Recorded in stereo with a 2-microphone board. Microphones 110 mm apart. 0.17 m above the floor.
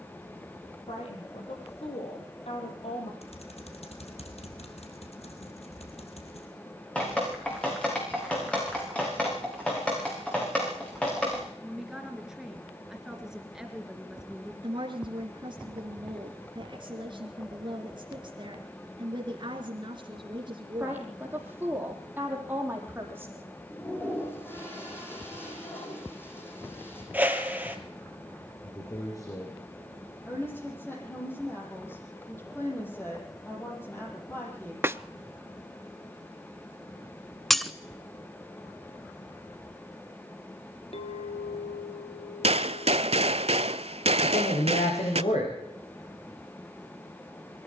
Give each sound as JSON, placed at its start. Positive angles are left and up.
{"t": 0.9, "sound": "a woman speaking", "side_deg": 65, "distance_m": 7.0}
{"t": 3.2, "sound": "typing on a keyboard", "side_deg": 70, "distance_m": 3.0}
{"t": 7.0, "sound": "dripping", "side_deg": 10, "distance_m": 7.0}
{"t": 11.6, "sound": "a woman speaking", "side_deg": -5, "distance_m": 3.0}
{"t": 14.6, "sound": "a woman speaking", "side_deg": -45, "distance_m": 2.0}
{"t": 20.8, "sound": "a woman speaking", "side_deg": -15, "distance_m": 5.5}
{"t": 23.7, "sound": "a toilet flushing", "side_deg": 20, "distance_m": 7.0}
{"t": 27.1, "sound": "a whoosh", "side_deg": -15, "distance_m": 2.0}
{"t": 28.6, "sound": "a man speaking", "side_deg": 30, "distance_m": 5.0}
{"t": 30.3, "sound": "a woman speaking", "side_deg": 20, "distance_m": 7.0}
{"t": 34.8, "sound": "a snare drum", "side_deg": -20, "distance_m": 0.5}
{"t": 37.5, "sound": "breaking glass", "side_deg": 0, "distance_m": 0.7}
{"t": 40.9, "sound": "a clink", "side_deg": 65, "distance_m": 1.6}
{"t": 42.4, "sound": "a gunshot", "side_deg": -70, "distance_m": 0.6}
{"t": 44.2, "sound": "a man speaking", "side_deg": 85, "distance_m": 9.0}